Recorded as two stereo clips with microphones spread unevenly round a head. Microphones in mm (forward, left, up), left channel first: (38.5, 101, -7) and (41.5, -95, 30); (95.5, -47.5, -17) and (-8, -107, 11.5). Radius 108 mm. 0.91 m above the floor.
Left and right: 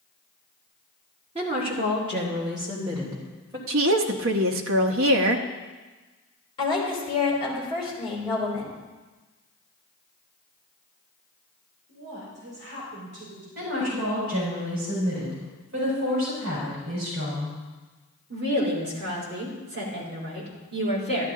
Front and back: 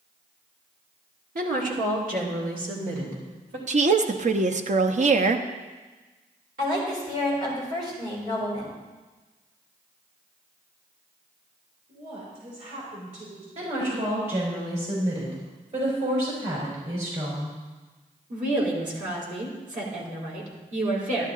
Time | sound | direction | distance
1.4 | a woman speaking | 155° right | 2 m
3.7 | a woman speaking | 125° right | 1.0 m
6.6 | a woman speaking | 160° left | 3.5 m
11.9 | a woman speaking | 130° right | 4 m
13.6 | a woman speaking | 125° right | 4 m
18.3 | a woman speaking | 140° right | 3.5 m